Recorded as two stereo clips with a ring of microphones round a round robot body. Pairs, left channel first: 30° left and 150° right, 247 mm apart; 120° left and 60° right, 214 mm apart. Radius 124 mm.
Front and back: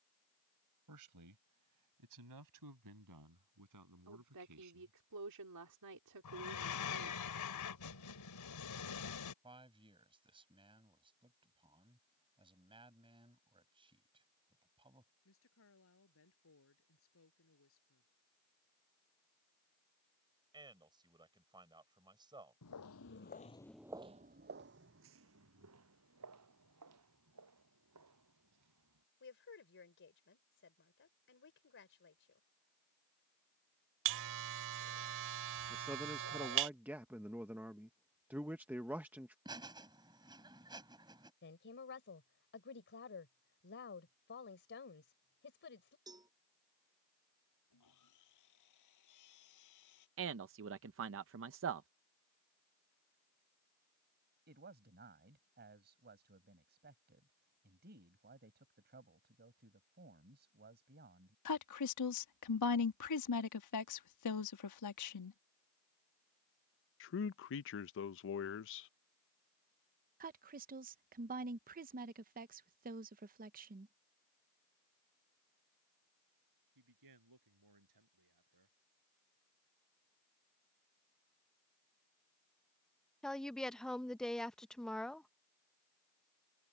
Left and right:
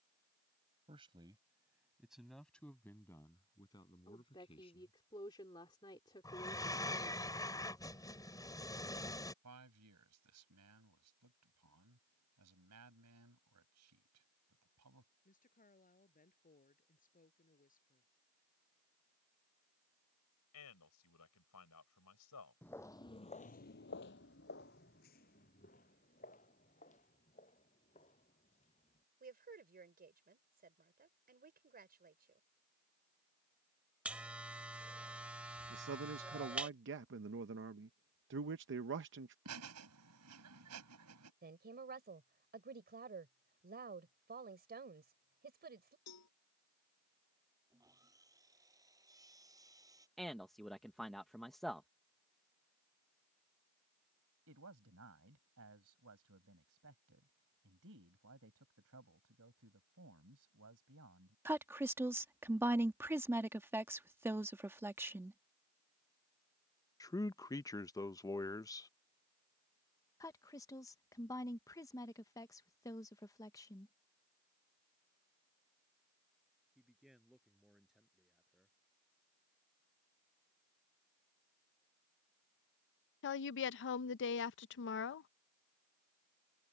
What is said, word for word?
Firstly, it's enough to have been done without the mortification. Oh, Becky, the explosion last night took away. For five years, this man was looked upon as a madman or a cheat, but the public... Mister Carlyle bent forward and spoke in a whisper. And I'll see what I can find out for myself. We have heard of your engagement, said Martha, and we congratulate you. The Southerners cut a wide gap in the Northern army, through which they rushed and... Then came a rustle, a gritty clatter, loud, falling stones. His footed... And I'll see what I can find out for myself. It was denied, as was to have been expected. Indeed, why they took the trouble to go through the forms was beyond. Cut crystals combining prismatic effects with those of reflection. Shrewd creatures, those lawyers. Cut crystals combining prismatic effects with those of reflection. He began looking more intently at her. Shall you be at home the day after tomorrow?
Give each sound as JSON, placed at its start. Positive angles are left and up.
{"t": 0.9, "sound": "a man speaking", "azimuth_deg": -130}
{"t": 4.1, "sound": "a woman speaking", "azimuth_deg": -165}
{"t": 6.2, "sound": "breathing", "azimuth_deg": 45}
{"t": 9.4, "sound": "a man speaking", "azimuth_deg": -80}
{"t": 15.2, "sound": "a woman speaking", "azimuth_deg": 70}
{"t": 20.5, "sound": "a man speaking", "azimuth_deg": 135}
{"t": 22.6, "sound": "footsteps", "azimuth_deg": 40}
{"t": 29.2, "sound": "a woman speaking", "azimuth_deg": -15}
{"t": 34.0, "sound": "a buzzer", "azimuth_deg": -145}
{"t": 35.7, "sound": "a man speaking", "azimuth_deg": -70}
{"t": 39.5, "sound": "laughter", "azimuth_deg": -75}
{"t": 41.4, "sound": "a woman speaking", "azimuth_deg": -15}
{"t": 46.1, "sound": "a cowbell", "azimuth_deg": 135}
{"t": 47.7, "sound": "sawing", "azimuth_deg": 15}
{"t": 50.2, "sound": "a man speaking", "azimuth_deg": -150}
{"t": 54.5, "sound": "a man speaking", "azimuth_deg": -100}
{"t": 61.5, "sound": "a woman speaking", "azimuth_deg": 20}
{"t": 67.0, "sound": "a man speaking", "azimuth_deg": 50}
{"t": 70.2, "sound": "a woman speaking", "azimuth_deg": -175}
{"t": 76.8, "sound": "a man speaking", "azimuth_deg": -150}
{"t": 83.2, "sound": "a woman speaking", "azimuth_deg": 115}